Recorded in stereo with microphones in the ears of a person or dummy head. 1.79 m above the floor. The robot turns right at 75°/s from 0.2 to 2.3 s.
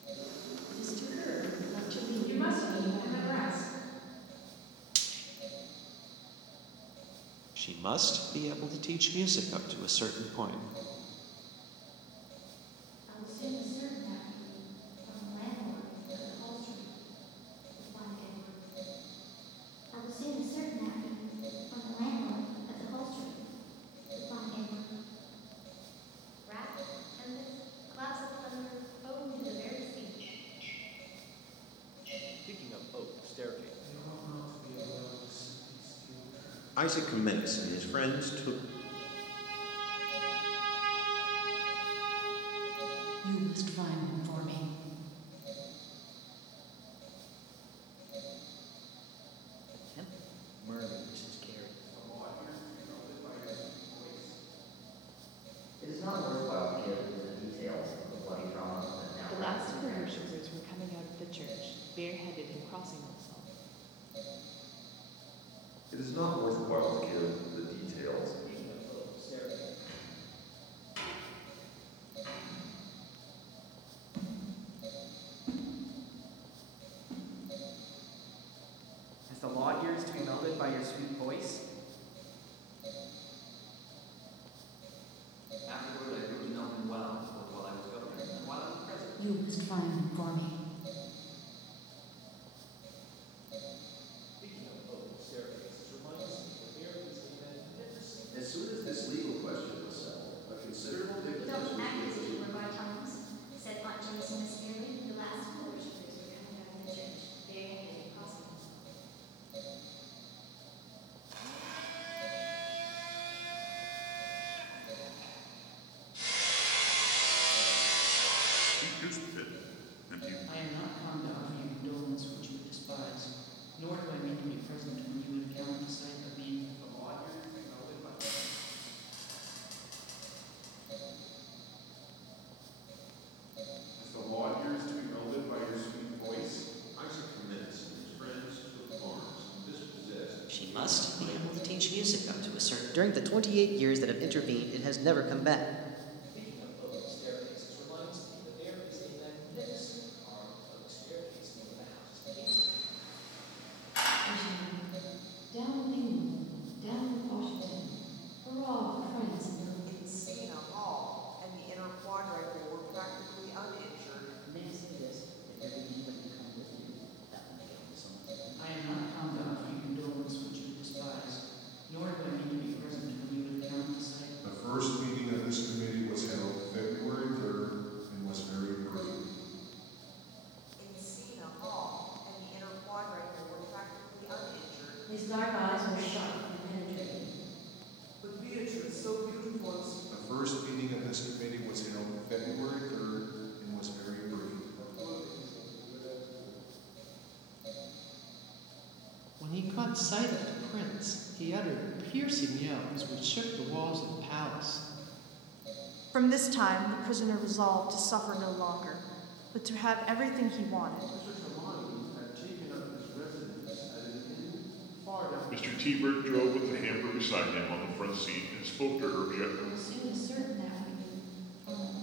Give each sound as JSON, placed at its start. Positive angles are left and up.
{"t": 0.7, "sound": "a woman speaking", "azimuth_deg": -85, "distance_m": 1.8}
{"t": 2.2, "sound": "a woman speaking", "side_deg": 35, "distance_m": 2.0}
{"t": 5.0, "sound": "frying", "side_deg": -80, "distance_m": 0.7}
{"t": 7.6, "sound": "a man speaking", "side_deg": -20, "distance_m": 0.5}
{"t": 13.1, "sound": "a woman speaking", "side_deg": 35, "distance_m": 2.5}
{"t": 19.9, "sound": "a woman speaking", "side_deg": 30, "distance_m": 1.2}
{"t": 26.5, "sound": "a woman speaking", "side_deg": -5, "distance_m": 2.0}
{"t": 30.2, "sound": "a squeak", "side_deg": 35, "distance_m": 2.0}
{"t": 32.5, "sound": "a man speaking", "side_deg": -10, "distance_m": 0.5}
{"t": 33.8, "sound": "a man speaking", "side_deg": -55, "distance_m": 2.5}
{"t": 36.8, "sound": "a man speaking", "side_deg": 40, "distance_m": 0.5}
{"t": 38.7, "sound": "a violin", "side_deg": -55, "distance_m": 1.9}
{"t": 43.2, "sound": "a woman speaking", "side_deg": -60, "distance_m": 1.3}
{"t": 49.7, "sound": "a man speaking", "side_deg": -35, "distance_m": 0.6}
{"t": 51.8, "sound": "a man speaking", "side_deg": -25, "distance_m": 3.0}
{"t": 55.8, "sound": "a man speaking", "side_deg": 15, "distance_m": 3.0}
{"t": 59.3, "sound": "a woman speaking", "side_deg": 0, "distance_m": 0.5}
{"t": 65.9, "sound": "a man speaking", "side_deg": 50, "distance_m": 1.1}
{"t": 68.4, "sound": "a man speaking", "side_deg": 25, "distance_m": 0.8}
{"t": 69.8, "sound": "a cupboard door", "side_deg": 85, "distance_m": 2.5}
{"t": 72.5, "sound": "a whoosh", "side_deg": -25, "distance_m": 1.0}
{"t": 79.3, "sound": "a man speaking", "side_deg": -65, "distance_m": 0.9}
{"t": 85.7, "sound": "a man speaking", "side_deg": 0, "distance_m": 2.5}
{"t": 89.2, "sound": "a woman speaking", "side_deg": 20, "distance_m": 0.7}
{"t": 94.4, "sound": "a man speaking", "side_deg": -15, "distance_m": 0.9}
{"t": 98.3, "sound": "a man speaking", "side_deg": -35, "distance_m": 2.5}
{"t": 101.4, "sound": "a woman speaking", "side_deg": 15, "distance_m": 2.0}
{"t": 105.1, "sound": "a woman speaking", "side_deg": 50, "distance_m": 2.5}
{"t": 111.3, "sound": "a blender", "side_deg": -50, "distance_m": 0.8}
{"t": 116.1, "sound": "hammering", "side_deg": 30, "distance_m": 3.0}
{"t": 118.8, "sound": "a man speaking", "side_deg": 65, "distance_m": 0.7}
{"t": 120.5, "sound": "a woman speaking", "side_deg": 50, "distance_m": 1.5}
{"t": 126.7, "sound": "a man speaking", "side_deg": -10, "distance_m": 3.0}
{"t": 128.2, "sound": "frying", "side_deg": 50, "distance_m": 1.5}
{"t": 134.0, "sound": "a man speaking", "side_deg": 75, "distance_m": 1.8}
{"t": 137.0, "sound": "a man speaking", "side_deg": -55, "distance_m": 1.2}
{"t": 140.5, "sound": "a man speaking", "side_deg": -45, "distance_m": 1.0}
{"t": 142.9, "sound": "a man speaking", "side_deg": -80, "distance_m": 0.5}
{"t": 146.3, "sound": "a man speaking", "side_deg": 30, "distance_m": 2.5}
{"t": 152.5, "sound": "a camera shutter", "side_deg": 70, "distance_m": 1.9}
{"t": 154.2, "sound": "a woman speaking", "side_deg": 35, "distance_m": 2.5}
{"t": 159.9, "sound": "a woman speaking", "side_deg": -25, "distance_m": 1.0}
{"t": 164.5, "sound": "a man speaking", "side_deg": -75, "distance_m": 0.9}
{"t": 168.6, "sound": "a woman speaking", "side_deg": 45, "distance_m": 2.5}
{"t": 174.4, "sound": "a man speaking", "side_deg": -70, "distance_m": 2.0}
{"t": 180.8, "sound": "a woman speaking", "side_deg": 15, "distance_m": 1.1}
{"t": 185.1, "sound": "a woman speaking", "side_deg": 15, "distance_m": 3.0}
{"t": 188.2, "sound": "a woman speaking", "side_deg": -30, "distance_m": 1.7}
{"t": 190.1, "sound": "a man speaking", "side_deg": -55, "distance_m": 1.5}
{"t": 194.8, "sound": "a man speaking", "side_deg": -20, "distance_m": 2.0}
{"t": 199.4, "sound": "a woman speaking", "side_deg": -30, "distance_m": 0.9}
{"t": 206.1, "sound": "a woman speaking", "side_deg": -75, "distance_m": 0.6}
{"t": 211.1, "sound": "a man speaking", "side_deg": -15, "distance_m": 1.8}
{"t": 215.5, "sound": "a man speaking", "side_deg": 10, "distance_m": 1.0}
{"t": 219.6, "sound": "a woman speaking", "side_deg": -35, "distance_m": 2.0}